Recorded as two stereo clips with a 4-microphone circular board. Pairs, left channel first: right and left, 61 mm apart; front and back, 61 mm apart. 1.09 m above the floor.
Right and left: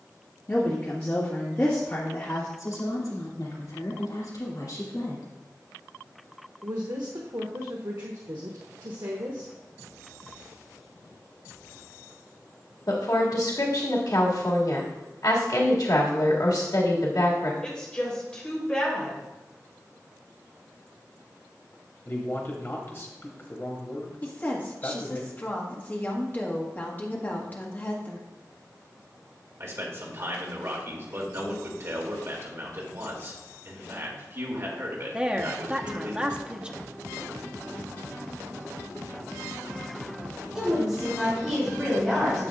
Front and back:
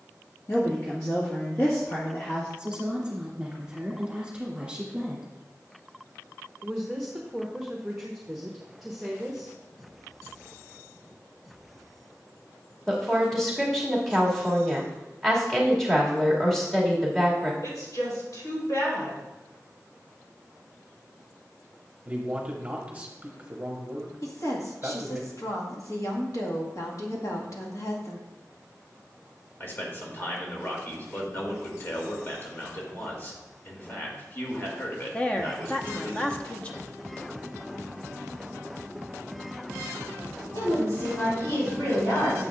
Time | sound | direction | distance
0.5 | a woman speaking | 40° right | 1.4 m
2.6 | a woman speaking | 105° right | 2.5 m
6.6 | a woman speaking | 90° left | 1.0 m
12.9 | a woman speaking | 85° right | 2 m
17.6 | a woman speaking | 15° right | 3.5 m
22.1 | a man speaking | 125° right | 1.0 m
24.2 | a woman speaking | 30° right | 1.6 m
29.6 | a man speaking | 50° left | 1.9 m
35.1 | a woman speaking | 35° left | 0.7 m
40.5 | a woman speaking | 10° left | 4 m